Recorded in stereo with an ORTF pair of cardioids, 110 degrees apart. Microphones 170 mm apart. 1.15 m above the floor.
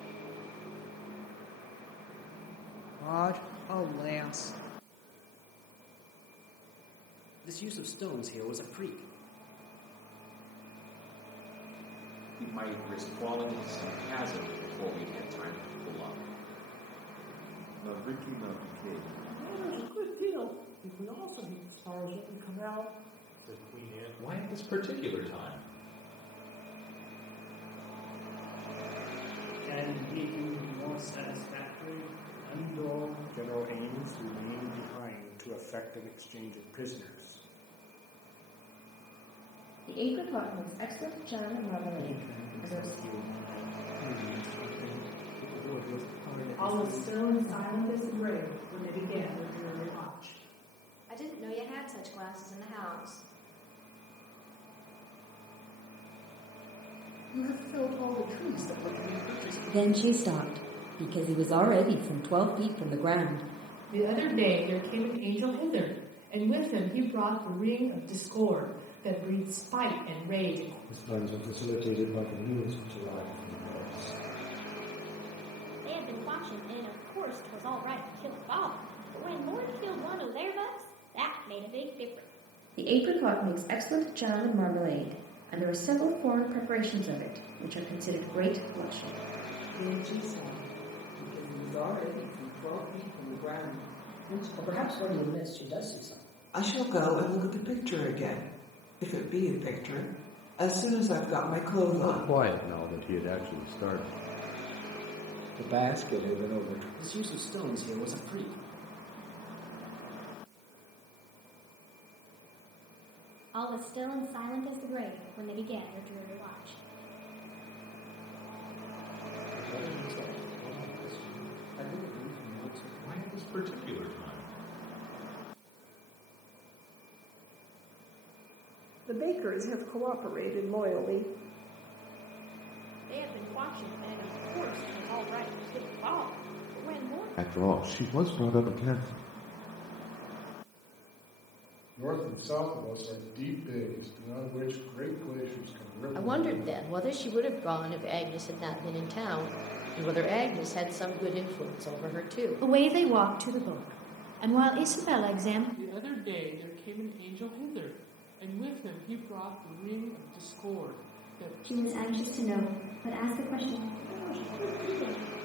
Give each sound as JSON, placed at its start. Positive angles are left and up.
{"t": 3.0, "sound": "a woman speaking", "azimuth_deg": 70, "distance_m": 0.5}
{"t": 7.4, "sound": "a man speaking", "azimuth_deg": 60, "distance_m": 0.8}
{"t": 12.4, "sound": "a man speaking", "azimuth_deg": 5, "distance_m": 1.4}
{"t": 17.8, "sound": "a man speaking", "azimuth_deg": -50, "distance_m": 1.0}
{"t": 19.3, "sound": "a man speaking", "azimuth_deg": -15, "distance_m": 1.5}
{"t": 24.2, "sound": "a man speaking", "azimuth_deg": 40, "distance_m": 1.6}
{"t": 29.6, "sound": "a woman speaking", "azimuth_deg": 50, "distance_m": 1.9}
{"t": 33.3, "sound": "a man speaking", "azimuth_deg": 15, "distance_m": 1.0}
{"t": 39.9, "sound": "a woman speaking", "azimuth_deg": 25, "distance_m": 2.0}
{"t": 42.0, "sound": "a man speaking", "azimuth_deg": 50, "distance_m": 1.0}
{"t": 46.6, "sound": "a woman speaking", "azimuth_deg": 20, "distance_m": 2.0}
{"t": 51.1, "sound": "a woman speaking", "azimuth_deg": 5, "distance_m": 1.9}
{"t": 57.3, "sound": "a man speaking", "azimuth_deg": 55, "distance_m": 1.5}
{"t": 59.7, "sound": "a woman speaking", "azimuth_deg": -30, "distance_m": 0.8}
{"t": 63.9, "sound": "a woman speaking", "azimuth_deg": -50, "distance_m": 1.5}
{"t": 70.9, "sound": "a man speaking", "azimuth_deg": 35, "distance_m": 1.1}
{"t": 75.8, "sound": "a woman speaking", "azimuth_deg": -40, "distance_m": 0.9}
{"t": 82.8, "sound": "a woman speaking", "azimuth_deg": -55, "distance_m": 1.2}
{"t": 89.7, "sound": "a woman speaking", "azimuth_deg": 60, "distance_m": 1.3}
{"t": 94.6, "sound": "a man speaking", "azimuth_deg": 35, "distance_m": 2.0}
{"t": 96.5, "sound": "a woman speaking", "azimuth_deg": 35, "distance_m": 1.7}
{"t": 101.9, "sound": "a man speaking", "azimuth_deg": 60, "distance_m": 0.5}
{"t": 105.6, "sound": "a man speaking", "azimuth_deg": -40, "distance_m": 0.9}
{"t": 107.0, "sound": "a man speaking", "azimuth_deg": -25, "distance_m": 1.1}
{"t": 113.5, "sound": "a woman speaking", "azimuth_deg": -30, "distance_m": 1.0}
{"t": 119.6, "sound": "a man speaking", "azimuth_deg": 30, "distance_m": 1.4}
{"t": 123.0, "sound": "a man speaking", "azimuth_deg": 10, "distance_m": 2.5}
{"t": 129.1, "sound": "a woman speaking", "azimuth_deg": -15, "distance_m": 0.9}
{"t": 133.1, "sound": "a woman speaking", "azimuth_deg": -55, "distance_m": 0.8}
{"t": 137.4, "sound": "a man speaking", "azimuth_deg": 25, "distance_m": 0.5}
{"t": 142.0, "sound": "a man speaking", "azimuth_deg": 10, "distance_m": 2.5}
{"t": 146.2, "sound": "a woman speaking", "azimuth_deg": 0, "distance_m": 0.9}
{"t": 152.6, "sound": "a woman speaking", "azimuth_deg": -45, "distance_m": 0.7}
{"t": 155.8, "sound": "a woman speaking", "azimuth_deg": -30, "distance_m": 1.1}
{"t": 161.6, "sound": "a woman speaking", "azimuth_deg": 10, "distance_m": 2.5}
{"t": 163.9, "sound": "a man speaking", "azimuth_deg": 35, "distance_m": 2.0}